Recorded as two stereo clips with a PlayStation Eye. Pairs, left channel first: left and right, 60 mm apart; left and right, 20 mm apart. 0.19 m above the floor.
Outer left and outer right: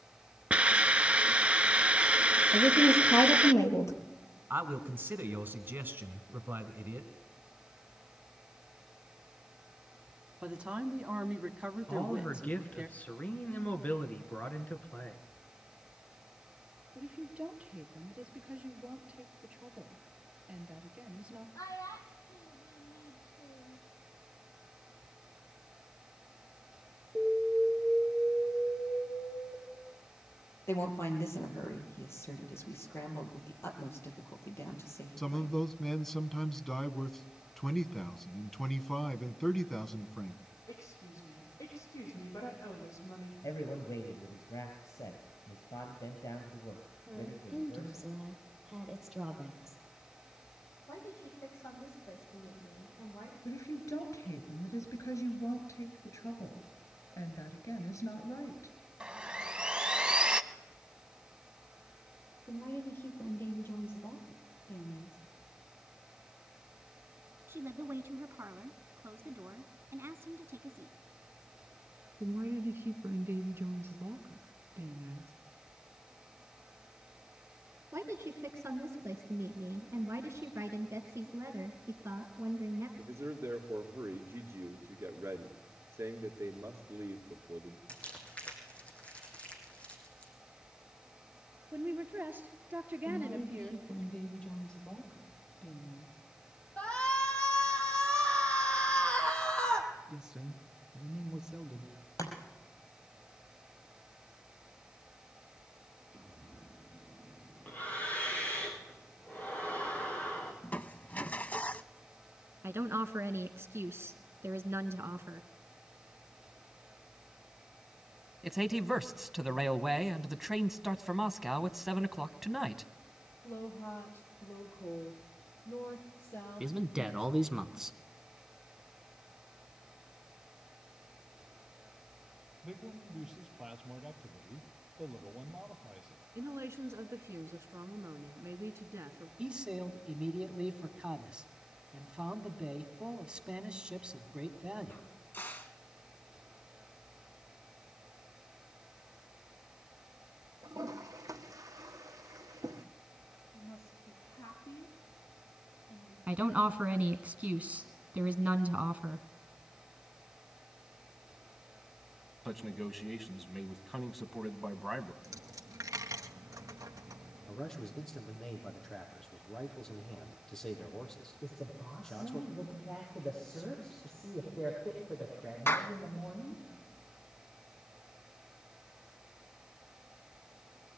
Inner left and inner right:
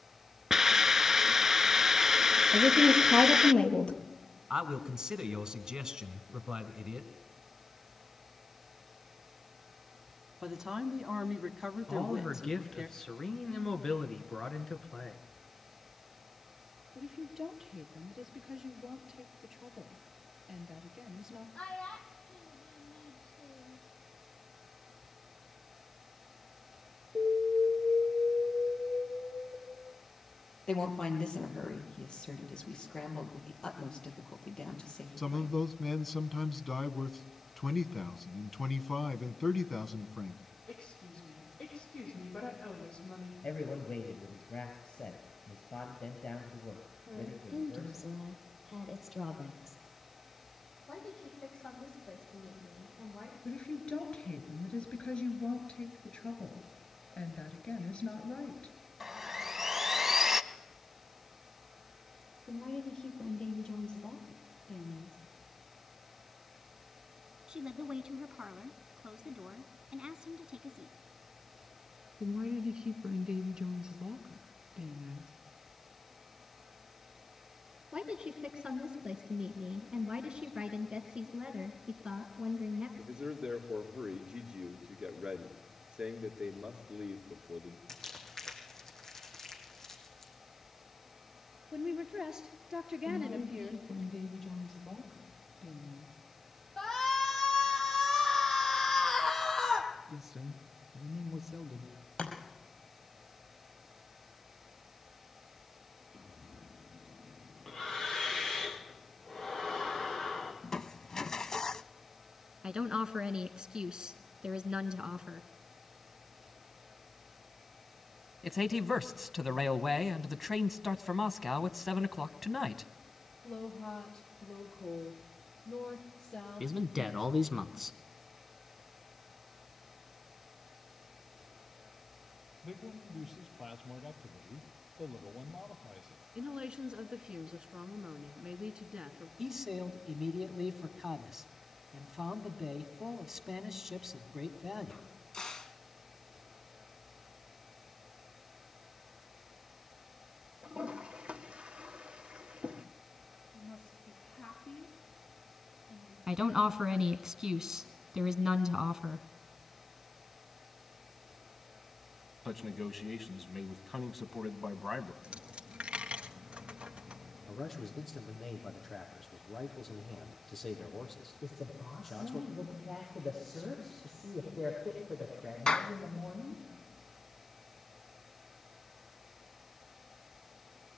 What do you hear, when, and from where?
0.5 s a hiss: 25° right (ahead or behind), 0.5 m
2.5 s a woman speaking: 60° left (ahead or behind), 4.5 m
4.5 s a man speaking: 35° right (ahead or behind), 2.0 m
10.4 s a woman speaking: 20° right (ahead or behind), 1.2 m
11.9 s a man speaking: 30° left (ahead or behind), 3 m
16.9 s a woman speaking: 20° right (ahead or behind), 4 m
21.6 s a child speaking: 75° left (ahead or behind), 4 m
27.1 s an alarm: 20° left (ahead or behind), 6 m
30.7 s a woman speaking: 50° left (ahead or behind), 5 m
35.2 s a man speaking: 5° left (ahead or behind), 1.3 m
40.7 s a woman speaking: 65° left (ahead or behind), 9.5 m
43.4 s a man speaking: 70° left (ahead or behind), 3.5 m
47.1 s a woman speaking: 5° right (ahead or behind), 6 m
50.9 s a woman speaking: 50° left (ahead or behind), 9 m
53.5 s a woman speaking: 65° left (ahead or behind), 3 m
59.0 s sawing: 20° right (ahead or behind), 1.1 m
62.5 s a woman speaking: 40° left (ahead or behind), 5 m
67.5 s a woman speaking: 45° right (ahead or behind), 1.5 m
72.2 s a woman speaking: 45° right (ahead or behind), 2.5 m
77.9 s a woman speaking: 45° right (ahead or behind), 2.5 m
83.0 s a man speaking: 50° right (ahead or behind), 3 m
87.9 s crumpling: 25° left (ahead or behind), 5 m
91.7 s a woman speaking: 30° right (ahead or behind), 4 m
93.0 s a woman speaking: 20° left (ahead or behind), 6.5 m
96.8 s a shout: 25° left (ahead or behind), 6 m
100.1 s a man speaking: 10° right (ahead or behind), 3 m
102.2 s chopping: 75° left (ahead or behind), 5 m
106.1 s breathing: 30° left (ahead or behind), 9 m
110.6 s crushing: 30° left (ahead or behind), 0.8 m
112.6 s a woman speaking: 45° right (ahead or behind), 1.9 m
118.4 s a man speaking: 5° right (ahead or behind), 1.0 m
123.4 s a woman speaking: 40° left (ahead or behind), 5 m
126.6 s a man speaking: 10° right (ahead or behind), 1.6 m
132.6 s a man speaking: 10° right (ahead or behind), 3.5 m
136.3 s a woman speaking: 50° right (ahead or behind), 2.5 m
139.4 s a man speaking: 15° right (ahead or behind), 1.6 m
144.9 s a crack: 35° left (ahead or behind), 2 m
150.6 s a toilet flushing: 85° right, 2 m
153.5 s a woman speaking: 65° left (ahead or behind), 4.5 m
156.3 s a woman speaking: 25° right (ahead or behind), 1.5 m
162.4 s a man speaking: centre (ahead or behind), 1.4 m
165.2 s a dropped coin: 80° right, 1.6 m
167.5 s a man speaking: 10° left (ahead or behind), 5.5 m
171.4 s a man speaking: 15° left (ahead or behind), 7.5 m
175.7 s a clap: 45° left (ahead or behind), 1.6 m